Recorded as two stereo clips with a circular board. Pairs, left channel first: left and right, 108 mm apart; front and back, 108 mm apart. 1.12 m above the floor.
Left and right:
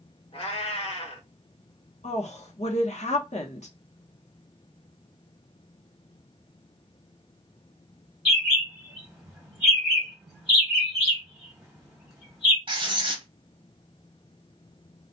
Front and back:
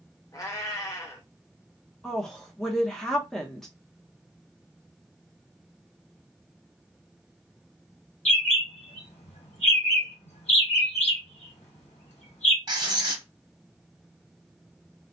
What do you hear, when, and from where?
0.3 s a cat meowing: 60° left, 0.9 m
2.0 s a woman speaking: 85° left, 0.9 m
8.2 s a bird: 5° right, 1.3 m
12.7 s writing: 130° right, 0.7 m